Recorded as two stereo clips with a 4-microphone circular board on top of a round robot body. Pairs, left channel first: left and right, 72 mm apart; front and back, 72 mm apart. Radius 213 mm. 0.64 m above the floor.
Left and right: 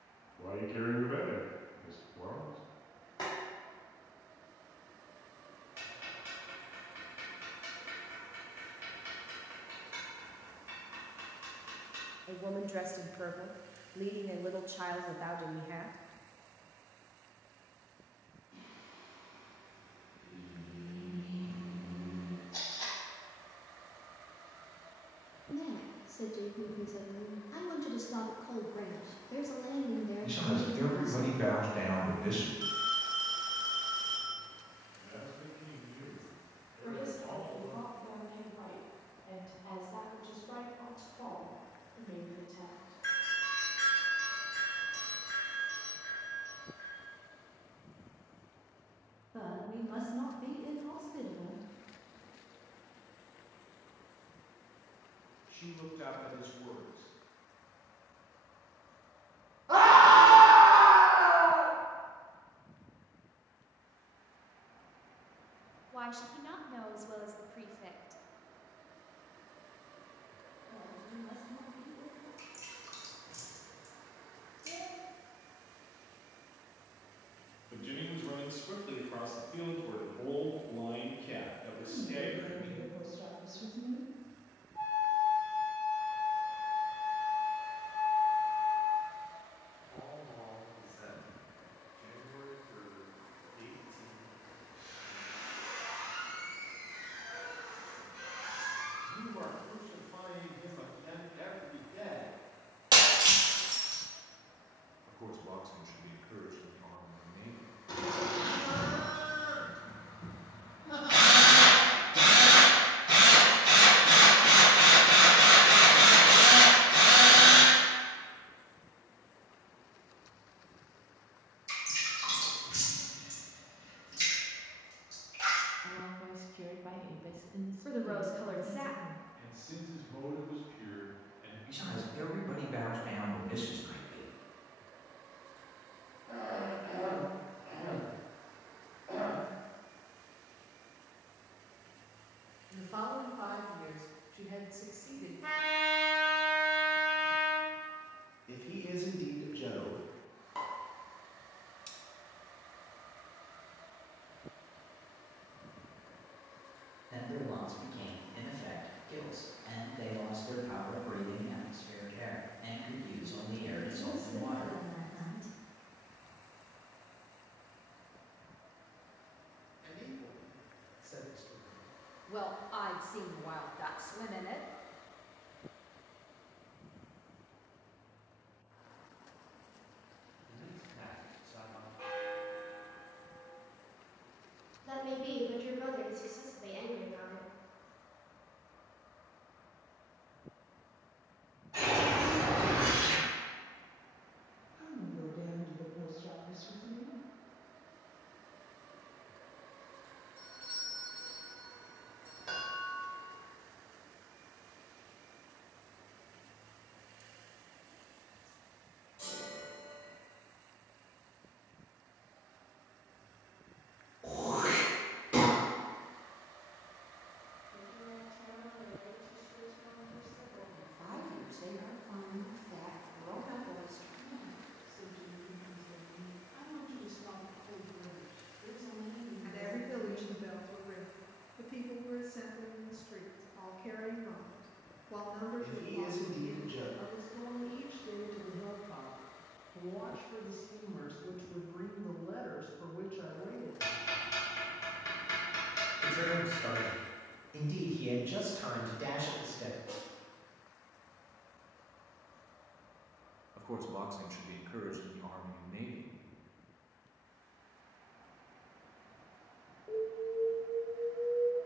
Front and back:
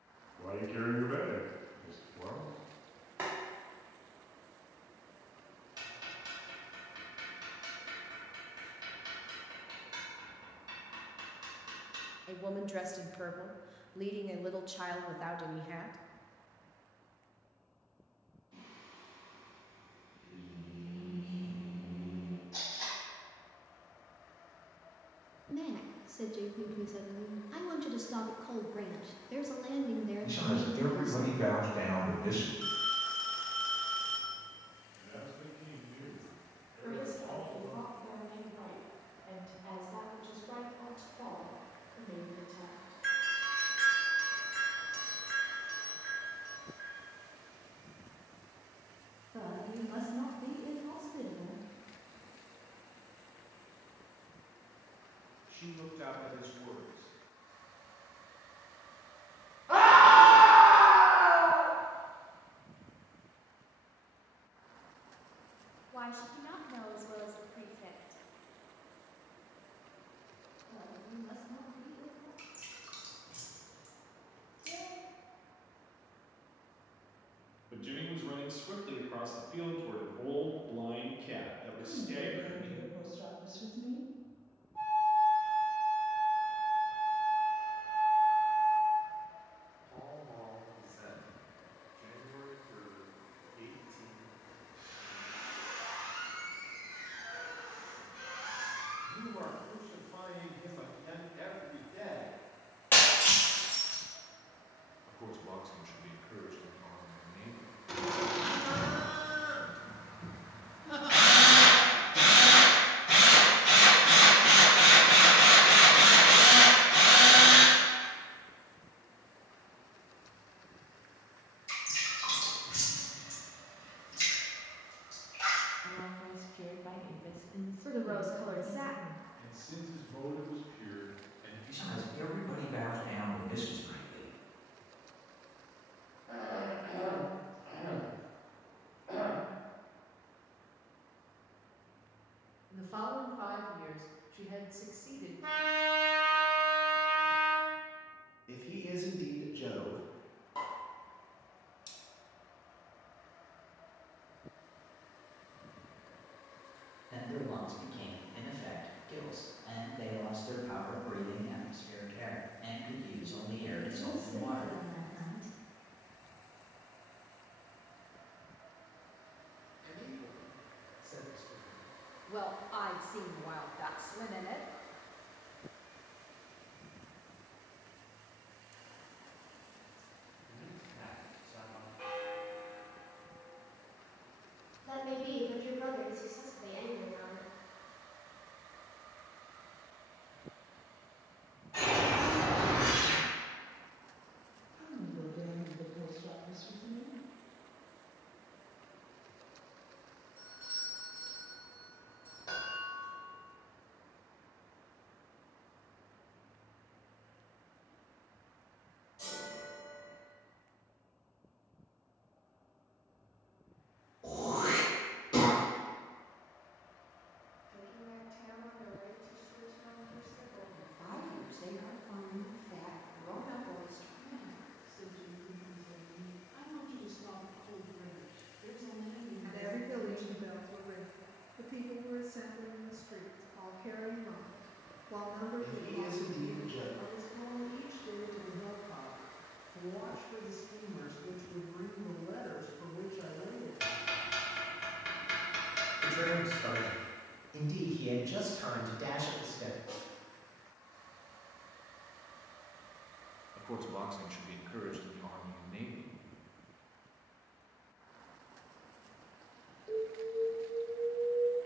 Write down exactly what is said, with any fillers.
Why are you carrying your bag, Mister Flowers? A woman dressed in purple, leading a little child without any hat. Mac, said J P P suddenly, I want you to stop at Cold Branch. There's a landing there. Besides, everybody bows down to Missy. That's the key here. For his part, he thought the man came right, and as that which is right ought to fall, he made the attempt. But we must not be inhospitable. She looked up at his words. Why should he not know as well as the prefect? But we must not be inhospitable. But Ginny was running swiftly across the field toward an old blind cat that was Come staggering. Come to the post office with me. Pall Mall Gazette, January third, eighteen ninety-two. You are crucifying him again every day. Of course, boxing should be encouraged in honor of the name. Unauthorized purifying agents in for the rose-colored satin. And since his motive was pure, and he besides, everybody bows down to Missus Knightley. In the following five years, she had succeeded. If he is indeed Jove, then their lungs became, in effect, gills, and they lost their power of breathing atmospheric air, and could use only air dissolved in water. Well that night. And equally, said Mister Bill. Well, I'd seen the wild duck swim in it. Denise Mack sat on the... That may be, but your brother is excessively angry about it. Come and go down to the post office with me. Taking that town on their way to Switzerland for Sybil. In five years, they are fine, fat, grown-up oysters. Mac, said J P P suddenly, I want you to stop at Cold Branch. There's a landing there. At every village, the bells were ringing. The people were assembling in the streets, all carrying arms, while numbers if he is indeed Jove. I was going each day to the hilltop to watch for the steamers which would bring the letters for which I waited. The train started. Indeed, he had just time to dash up the steps. Of course, boxing should be encouraged in the Army and Navy.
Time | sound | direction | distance
0.4 | a man speaking | 95° left | 1.4 m
3.2 | boiling | 115° left | 0.5 m
5.8 | ticking | 150° right | 0.7 m
12.3 | a woman speaking | 95° right | 0.5 m
18.5 | singing | 165° right | 0.9 m
22.5 | tape being pulled | 40° left | 0.8 m
25.5 | a woman speaking | 100° left | 0.5 m
30.2 | a man speaking | 10° left | 1.5 m
32.6 | a phone ringing | 75° right | 0.5 m
35.0 | a man speaking | 60° right | 1.6 m
36.8 | a woman speaking | 80° left | 1.2 m
43.0 | a doorbell | 95° left | 1.4 m
49.3 | a woman speaking | 155° right | 0.6 m
55.5 | a woman speaking | 135° left | 0.8 m
59.7 | a scream | 105° right | 0.8 m
65.9 | a woman speaking | 5° right | 0.6 m
70.7 | a woman speaking | 45° right | 1.6 m
72.4 | dripping | 115° right | 0.8 m
74.6 | a child speaking | 60° right | 0.5 m
77.7 | a man speaking | 125° left | 1.0 m
81.8 | a woman speaking | 110° right | 1.0 m
84.8 | a flute | 70° left | 0.8 m
89.8 | a man speaking | 140° left | 1.0 m
94.5 | a squeak | 15° right | 1.6 m
99.0 | a man speaking | 30° right | 1.6 m
102.9 | breaking glass | 65° right | 0.6 m
105.1 | a man speaking | 95° right | 0.7 m
107.9 | laughter | 90° left | 0.8 m
111.1 | a drill | 70° right | 1.2 m
121.7 | dripping | 50° right | 1.9 m
125.8 | a woman speaking | 45° right | 0.7 m
127.8 | a woman speaking | 175° left | 0.6 m
129.4 | a man speaking | 30° right | 1.7 m
131.7 | a man speaking | 15° right | 1.5 m
136.3 | a cough | 40° right | 1.9 m
142.7 | a woman speaking | 135° right | 0.8 m
145.4 | a trumpet | 175° right | 1.2 m
148.5 | a man speaking | 40° left | 0.8 m
150.6 | a pop | 5° right | 0.9 m
151.9 | cutlery clinking | 10° left | 0.5 m
157.1 | a man speaking | 60° right | 1.5 m
163.7 | a woman speaking | 130° right | 1.2 m
169.8 | a man speaking | straight behind | 1.0 m
172.3 | a woman speaking | 40° left | 0.6 m
180.5 | a man speaking | 110° right | 1.1 m
182.0 | a bell | 75° right | 1.3 m
184.8 | a woman speaking | 5° left | 1.3 m
191.7 | a whoosh | 50° right | 1.9 m
194.8 | a woman speaking | 160° left | 0.8 m
200.4 | a doorbell | 135° right | 1.3 m
202.5 | a chime | 5° right | 1.6 m
209.2 | a chime | 25° left | 0.7 m
214.2 | throat clearing | 15° right | 1.5 m
217.7 | a woman speaking | 55° right | 1.7 m
220.7 | a woman speaking | 55° right | 0.9 m
224.2 | a woman speaking | 55° right | 1.6 m
229.4 | a woman speaking | 165° left | 0.6 m
235.6 | a man speaking | 55° right | 1.4 m
237.0 | a woman speaking | 25° left | 0.8 m
243.8 | ticking | 95° left | 1.5 m
246.0 | a man speaking | 145° right | 0.9 m
249.9 | a snare drum | 30° right | 0.7 m
253.6 | a man speaking | 105° right | 0.6 m
259.9 | an alarm | 60° right | 1.0 m